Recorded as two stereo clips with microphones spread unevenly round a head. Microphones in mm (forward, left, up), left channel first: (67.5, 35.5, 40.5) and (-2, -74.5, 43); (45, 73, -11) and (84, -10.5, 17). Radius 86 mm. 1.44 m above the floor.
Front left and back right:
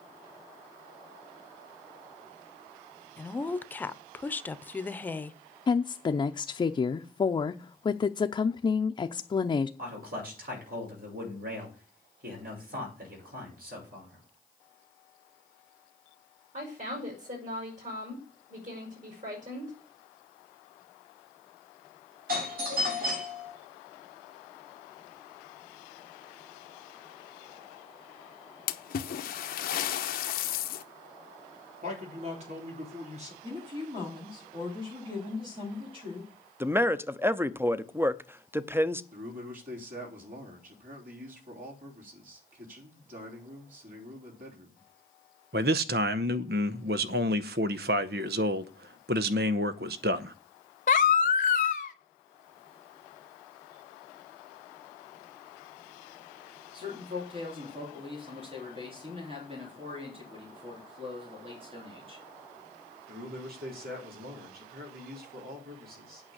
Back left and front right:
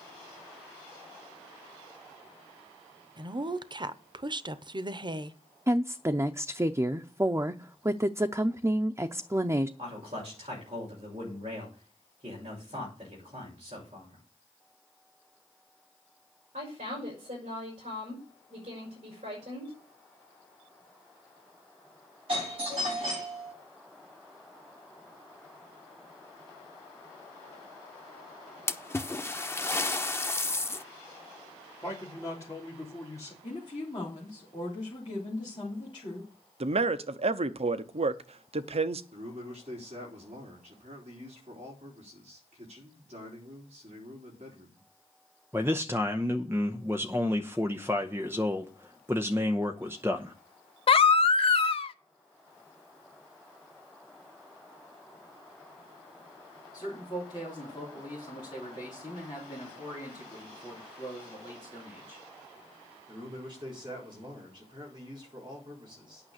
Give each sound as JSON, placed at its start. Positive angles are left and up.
{"t": 3.2, "sound": "a woman speaking", "azimuth_deg": -20, "distance_m": 0.8}
{"t": 5.7, "sound": "a woman speaking", "azimuth_deg": 0, "distance_m": 0.6}
{"t": 9.8, "sound": "a man speaking", "azimuth_deg": -120, "distance_m": 5.5}
{"t": 16.5, "sound": "a woman speaking", "azimuth_deg": -95, "distance_m": 5.5}
{"t": 22.3, "sound": "a doorbell", "azimuth_deg": -125, "distance_m": 5.0}
{"t": 28.7, "sound": "a splash", "azimuth_deg": 45, "distance_m": 0.8}
{"t": 31.8, "sound": "a man speaking", "azimuth_deg": -170, "distance_m": 3.0}
{"t": 33.4, "sound": "a woman speaking", "azimuth_deg": 180, "distance_m": 3.5}
{"t": 36.6, "sound": "a man speaking", "azimuth_deg": -50, "distance_m": 0.7}
{"t": 39.1, "sound": "a man speaking", "azimuth_deg": -105, "distance_m": 3.5}
{"t": 45.5, "sound": "a man speaking", "azimuth_deg": -130, "distance_m": 0.7}
{"t": 50.9, "sound": "a baby crying", "azimuth_deg": 95, "distance_m": 0.7}
{"t": 56.7, "sound": "a man speaking", "azimuth_deg": 180, "distance_m": 3.5}
{"t": 63.1, "sound": "a man speaking", "azimuth_deg": -135, "distance_m": 4.5}